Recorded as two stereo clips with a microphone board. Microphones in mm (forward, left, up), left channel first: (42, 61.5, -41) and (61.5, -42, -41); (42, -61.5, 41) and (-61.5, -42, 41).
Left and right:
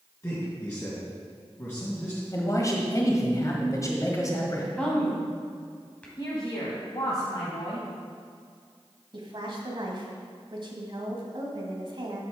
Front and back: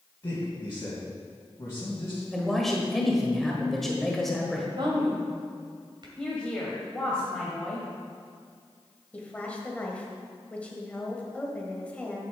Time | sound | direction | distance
0.2 | a man speaking | 50° left | 2 m
2.3 | a man speaking | 75° left | 1.3 m
4.8 | a woman speaking | 175° left | 2.0 m
6.2 | a woman speaking | 65° left | 1.4 m
9.1 | a woman speaking | 85° right | 1.6 m